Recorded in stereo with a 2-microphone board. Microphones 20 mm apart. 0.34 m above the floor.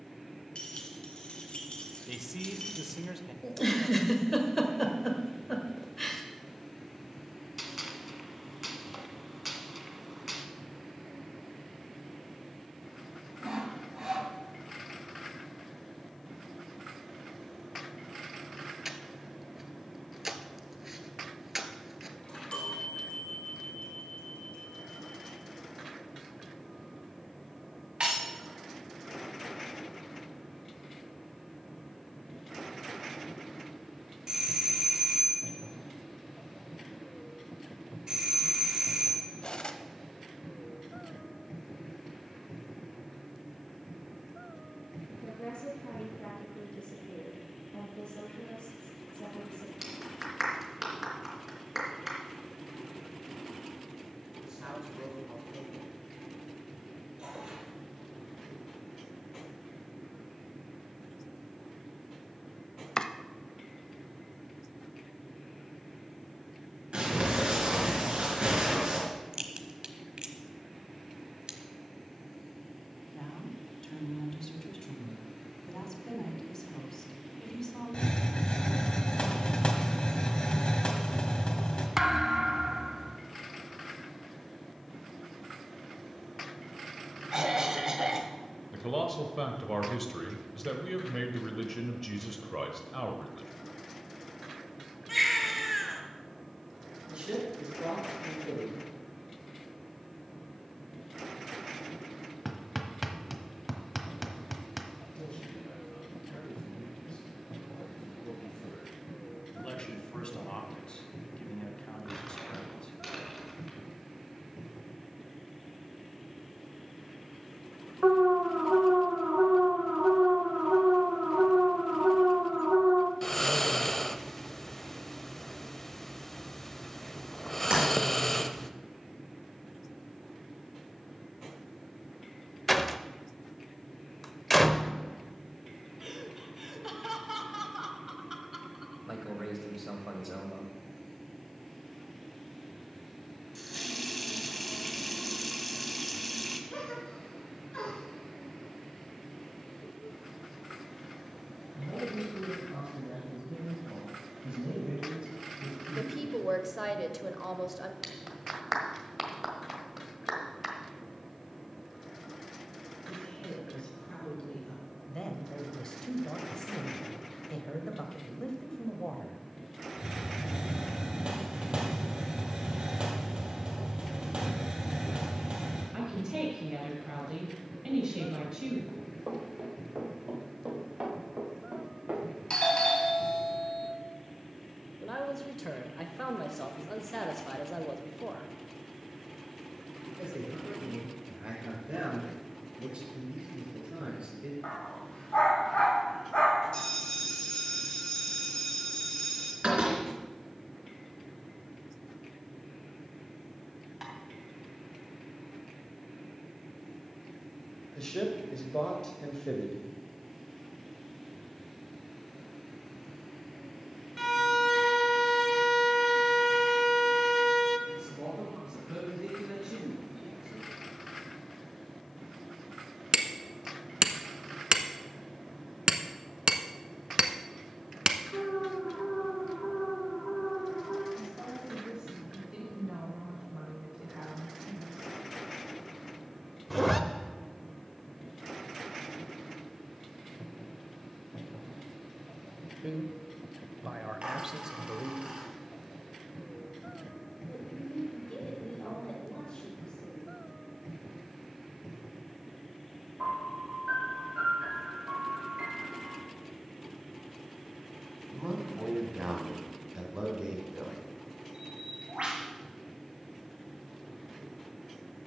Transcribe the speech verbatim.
They seized the singer's hand. Progressive Party practically disappeared, and the Socialists suffered significantly. Sounds broken on paper. Now, turn the under searcher's drawer and ask the knight, his host, if he saw The colossal fact of our history is that we have made the religion of Jesus Christ our religion. The ship is docked in Philly. What should be left out? Harry's weakness and importance or preferred? Election first to optics, giving an account of his experiments. Michael raised himself on his elbow. The whole history of the Constanach was given in poem, whose main rituals was preaching. The people were excited to an almost un- His hair was proudly up. Then, though it was too dark to see anything, they heard the bucket lifted from the water. I can take, he added proudly, any shape I choose. When I was returned, I found myself as unsatisfied as I was before. Because they hurt me, and I hurt them, which in these peaceful times is... The ship is docked and fitted. Some water across the perpendicular chimney, he answered. As far as he could see, he didn't know how much money the kid had on his hands. Who, by our absence of belief... What do you mean, give it me all at once, she pursued. The monk pointed downward at Ludgate Hill.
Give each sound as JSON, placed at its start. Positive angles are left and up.
{"t": 0.6, "sound": "keys jangling", "side_deg": 70, "distance_m": 2.5}
{"t": 2.1, "sound": "a man speaking", "side_deg": -20, "distance_m": 1.0}
{"t": 3.4, "sound": "a giggle", "side_deg": 10, "distance_m": 1.5}
{"t": 7.6, "sound": "a gunshot", "side_deg": 0, "distance_m": 1.2}
{"t": 13.4, "sound": "sawing", "side_deg": -40, "distance_m": 1.5}
{"t": 18.9, "sound": "breathing", "side_deg": -20, "distance_m": 0.9}
{"t": 22.2, "sound": "a chime", "side_deg": 75, "distance_m": 4.5}
{"t": 28.0, "sound": "breaking glass", "side_deg": -70, "distance_m": 6.5}
{"t": 34.3, "sound": "a doorbell", "side_deg": -40, "distance_m": 1.9}
{"t": 39.4, "sound": "cutlery clinking", "side_deg": 55, "distance_m": 0.8}
{"t": 45.1, "sound": "a woman speaking", "side_deg": 80, "distance_m": 5.5}
{"t": 49.8, "sound": "a clap", "side_deg": -10, "distance_m": 3.0}
{"t": 54.4, "sound": "a man speaking", "side_deg": -45, "distance_m": 3.5}
{"t": 57.2, "sound": "tearing paper", "side_deg": -50, "distance_m": 4.0}
{"t": 63.0, "sound": "chopping", "side_deg": 50, "distance_m": 0.6}
{"t": 66.9, "sound": "crumpling", "side_deg": -70, "distance_m": 5.0}
{"t": 69.3, "sound": "a crack", "side_deg": -45, "distance_m": 1.2}
{"t": 73.1, "sound": "a woman speaking", "side_deg": 25, "distance_m": 2.5}
{"t": 77.9, "sound": "a hiss", "side_deg": 55, "distance_m": 1.8}
{"t": 82.0, "sound": "a thud", "side_deg": -20, "distance_m": 0.7}
{"t": 87.3, "sound": "a cough", "side_deg": -35, "distance_m": 1.8}
{"t": 88.7, "sound": "a man speaking", "side_deg": 10, "distance_m": 1.2}
{"t": 95.1, "sound": "a baby crying", "side_deg": -5, "distance_m": 2.0}
{"t": 97.1, "sound": "a man speaking", "side_deg": -65, "distance_m": 5.5}
{"t": 102.5, "sound": "hammering", "side_deg": -5, "distance_m": 1.0}
{"t": 105.2, "sound": "a man speaking", "side_deg": 70, "distance_m": 3.5}
{"t": 109.5, "sound": "a man speaking", "side_deg": 50, "distance_m": 1.9}
{"t": 112.0, "sound": "crumpling", "side_deg": 10, "distance_m": 3.5}
{"t": 118.0, "sound": "an alarm", "side_deg": -35, "distance_m": 0.6}
{"t": 123.2, "sound": "snoring", "side_deg": 20, "distance_m": 0.6}
{"t": 127.7, "sound": "writing", "side_deg": -75, "distance_m": 7.0}
{"t": 132.7, "sound": "a door slam", "side_deg": 10, "distance_m": 0.6}
{"t": 136.0, "sound": "laughter", "side_deg": -15, "distance_m": 1.4}
{"t": 139.1, "sound": "a man speaking", "side_deg": -10, "distance_m": 1.8}
{"t": 143.6, "sound": "a running tap", "side_deg": 5, "distance_m": 1.2}
{"t": 146.7, "sound": "a gasp", "side_deg": 55, "distance_m": 3.5}
{"t": 151.8, "sound": "a man speaking", "side_deg": -60, "distance_m": 7.0}
{"t": 155.9, "sound": "a woman speaking", "side_deg": -10, "distance_m": 1.1}
{"t": 158.0, "sound": "a clap", "side_deg": -10, "distance_m": 1.6}
{"t": 163.1, "sound": "a woman speaking", "side_deg": 55, "distance_m": 4.5}
{"t": 165.1, "sound": "a man speaking", "side_deg": 35, "distance_m": 1.5}
{"t": 170.0, "sound": "a hiss", "side_deg": -60, "distance_m": 3.0}
{"t": 175.9, "sound": "a woman speaking", "side_deg": -35, "distance_m": 1.8}
{"t": 178.9, "sound": "running footsteps", "side_deg": -55, "distance_m": 5.0}
{"t": 182.5, "sound": "a doorbell", "side_deg": 50, "distance_m": 3.0}
{"t": 185.0, "sound": "a man speaking", "side_deg": 10, "distance_m": 0.9}
{"t": 190.1, "sound": "a man speaking", "side_deg": -70, "distance_m": 6.5}
{"t": 194.6, "sound": "a dog barking", "side_deg": 75, "distance_m": 4.0}
{"t": 196.7, "sound": "a bell", "side_deg": 55, "distance_m": 3.0}
{"t": 199.6, "sound": "a door slam", "side_deg": -75, "distance_m": 3.0}
{"t": 204.0, "sound": "tapping", "side_deg": -15, "distance_m": 2.5}
{"t": 207.9, "sound": "a man speaking", "side_deg": 25, "distance_m": 1.4}
{"t": 214.2, "sound": "a violin", "side_deg": 0, "distance_m": 0.9}
{"t": 217.9, "sound": "a man speaking", "side_deg": -50, "distance_m": 2.5}
{"t": 223.1, "sound": "hammering", "side_deg": -50, "distance_m": 0.7}
{"t": 228.3, "sound": "an alarm", "side_deg": 50, "distance_m": 6.5}
{"t": 231.1, "sound": "a woman speaking", "side_deg": -50, "distance_m": 2.0}
{"t": 236.7, "sound": "a zipper", "side_deg": 0, "distance_m": 0.9}
{"t": 242.8, "sound": "a man speaking", "side_deg": -30, "distance_m": 1.0}
{"t": 244.2, "sound": "a dropped coin", "side_deg": -80, "distance_m": 4.0}
{"t": 247.5, "sound": "a woman speaking", "side_deg": 60, "distance_m": 6.0}
{"t": 253.2, "sound": "a piano", "side_deg": -80, "distance_m": 6.0}
{"t": 258.3, "sound": "a man speaking", "side_deg": -45, "distance_m": 2.5}
{"t": 261.5, "sound": "a bird", "side_deg": -80, "distance_m": 6.5}